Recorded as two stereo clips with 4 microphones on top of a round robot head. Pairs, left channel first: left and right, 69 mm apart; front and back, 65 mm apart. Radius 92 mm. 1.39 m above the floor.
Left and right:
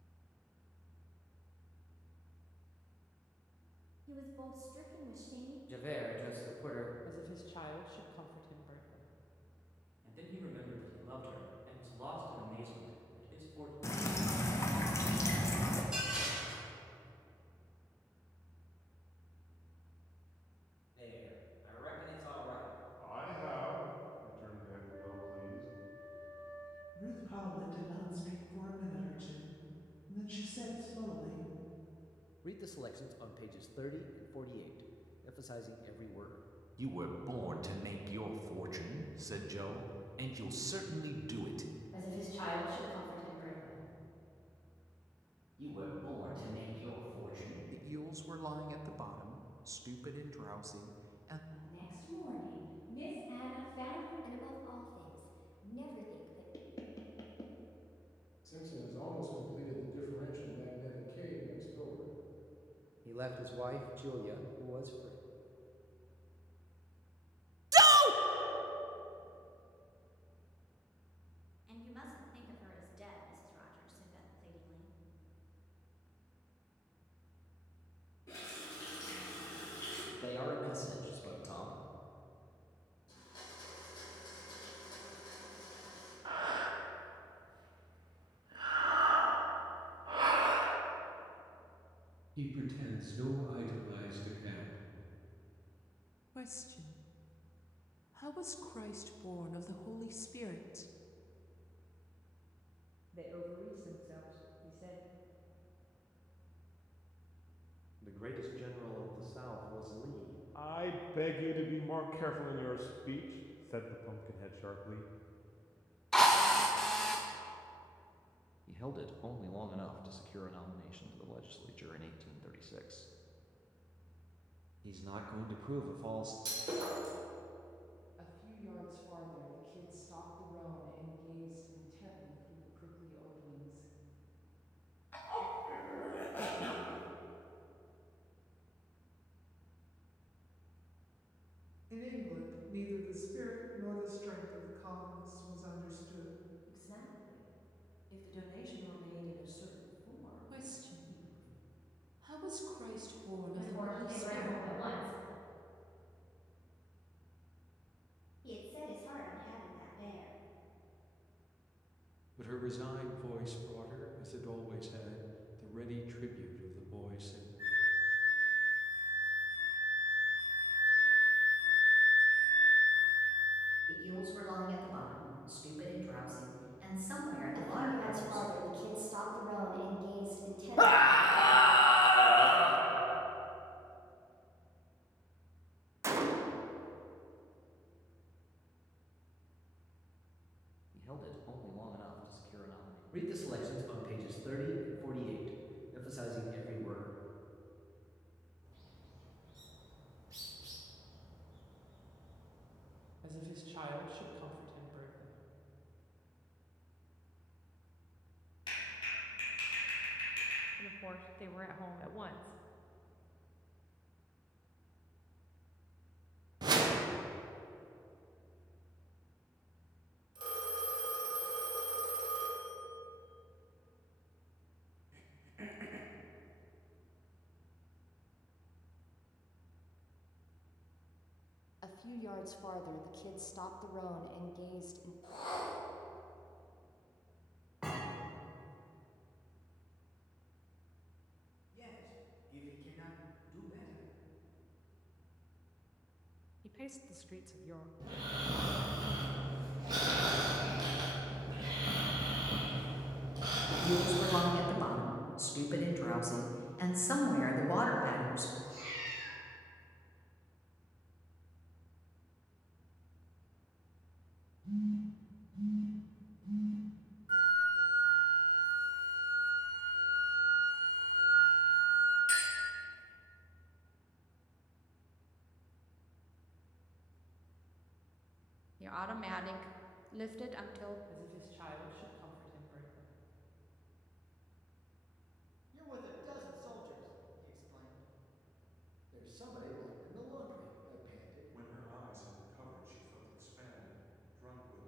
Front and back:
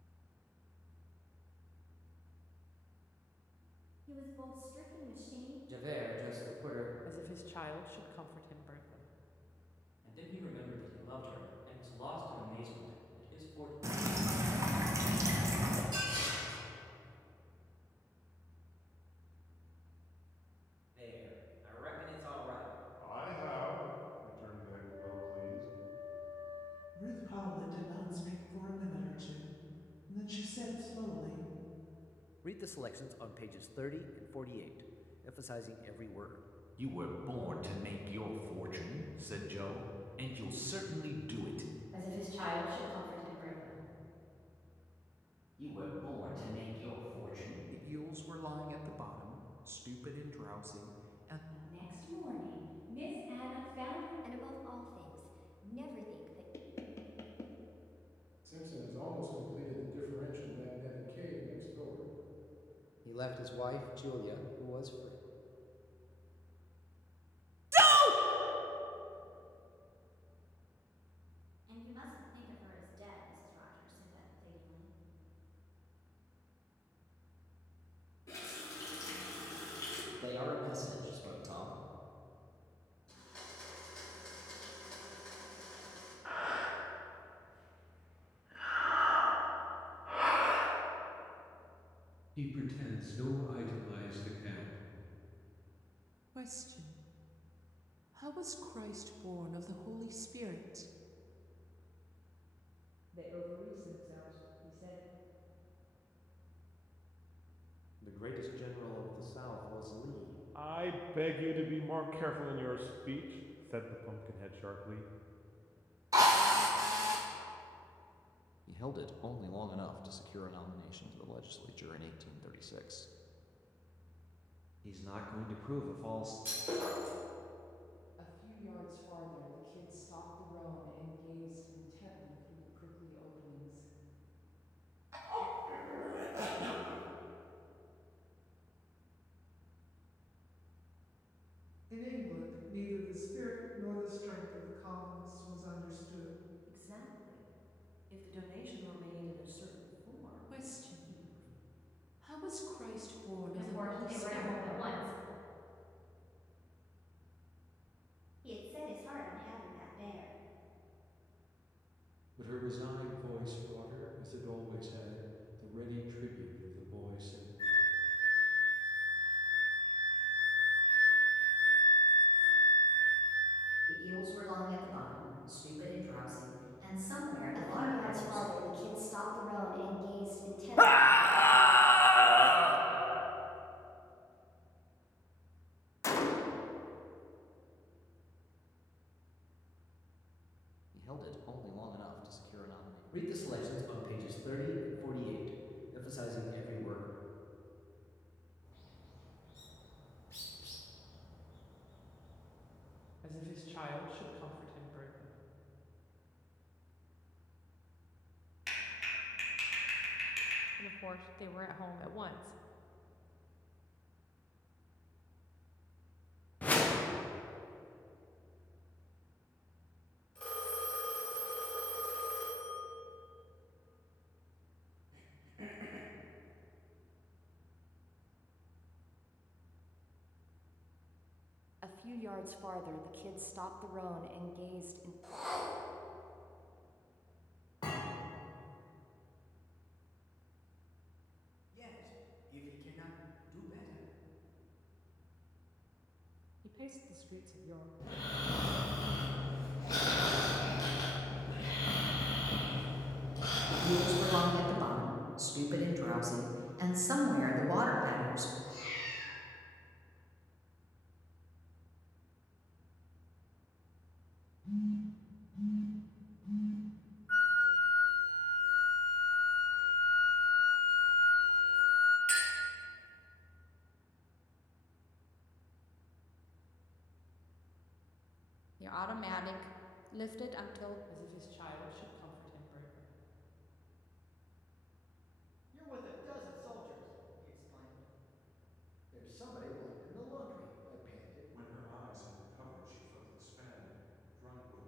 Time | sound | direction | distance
4.1 | a woman speaking | 125° right | 1.0 m
5.7 | a man speaking | 155° left | 1.0 m
7.0 | a woman speaking | 50° left | 0.6 m
10.0 | a man speaking | 30° right | 2.5 m
13.8 | dripping | 135° left | 0.9 m
15.9 | dishes clattering | 165° right | 3.5 m
20.9 | a man speaking | 115° left | 3.5 m
23.0 | a man speaking | 10° left | 1.6 m
24.9 | a flute | 160° right | 0.5 m
26.9 | a woman speaking | 25° left | 1.9 m
32.4 | a man speaking | 55° left | 0.5 m
36.8 | a man speaking | 125° right | 1.0 m
41.9 | a woman speaking | 125° left | 3 m
45.6 | a man speaking | 85° right | 2 m
47.7 | a woman speaking | 130° right | 0.9 m
51.5 | a woman speaking | 115° left | 3 m
54.2 | a woman speaking | 100° left | 1.5 m
56.5 | knocking | 45° left | 0.7 m
58.5 | a man speaking | 130° left | 3 m
63.0 | a man speaking | 25° right | 0.7 m
67.7 | a shout | 125° right | 0.5 m
71.7 | a woman speaking | 175° right | 2.5 m
78.3 | a running tap | 40° left | 2.5 m
80.1 | a man speaking | 145° left | 1.8 m
83.1 | a blender | 75° left | 3 m
86.2 | breathing | 100° right | 0.9 m
92.4 | a man speaking | 85° right | 0.9 m
96.3 | a woman speaking | 140° left | 0.7 m
103.1 | a woman speaking | 150° right | 1.1 m
108.0 | a man speaking | 10° right | 0.8 m
110.5 | a man speaking | 125° left | 0.6 m
116.1 | a drill | 170° left | 0.7 m
118.7 | a man speaking | 10° left | 0.5 m
124.8 | a man speaking | 95° right | 0.5 m
126.5 | breaking glass | 115° right | 2.5 m
128.2 | a woman speaking | 15° right | 1.4 m
135.1 | a zipper | 145° left | 0.9 m
141.9 | a woman speaking | 140° right | 2.5 m
146.7 | a woman speaking | 115° left | 2.5 m
150.5 | a woman speaking | 95° right | 1.5 m
153.5 | a woman speaking | 70° left | 2.5 m
158.4 | a woman speaking | 105° left | 1.9 m
162.4 | a man speaking | 175° right | 1.3 m
167.6 | a flute | 35° right | 3 m
173.9 | a woman speaking | 160° right | 3.5 m
177.6 | a woman speaking | 85° right | 2.5 m
180.8 | a scream | 50° left | 0.7 m
186.0 | a gunshot | 40° right | 0.6 m
190.9 | a man speaking | 25° left | 0.9 m
193.1 | a man speaking | 5° right | 1.8 m
198.6 | a bird | 60° right | 1.1 m
203.2 | a woman speaking | 80° right | 1.2 m
208.7 | a clap | 90° left | 2.5 m
210.8 | a woman speaking | 20° left | 0.5 m
216.6 | a whoosh | 70° right | 0.9 m
220.3 | a phone ringing | 80° right | 1.9 m
225.1 | throat clearing | 140° right | 1.0 m
231.8 | a woman speaking | 115° left | 0.7 m
235.2 | a whoosh | 95° left | 1.4 m
237.8 | a thud | 10° right | 2.5 m
241.7 | a man speaking | 35° left | 2 m
246.6 | a woman speaking | straight behind | 0.7 m
248.0 | snoring | 45° right | 1.0 m
253.7 | a woman speaking | 145° left | 1.7 m
258.6 | a cat meowing | 25° right | 2 m
264.6 | a phone buzzing | 80° right | 1.0 m
267.3 | a flute | 75° right | 0.6 m
272.3 | a clink | 65° left | 3.5 m
278.8 | a woman speaking | 10° right | 0.6 m
281.1 | a woman speaking | 20° right | 1.0 m
285.7 | a man speaking | 110° right | 1.9 m
289.1 | a man speaking | 75° right | 2 m
291.5 | a man speaking | 140° right | 4 m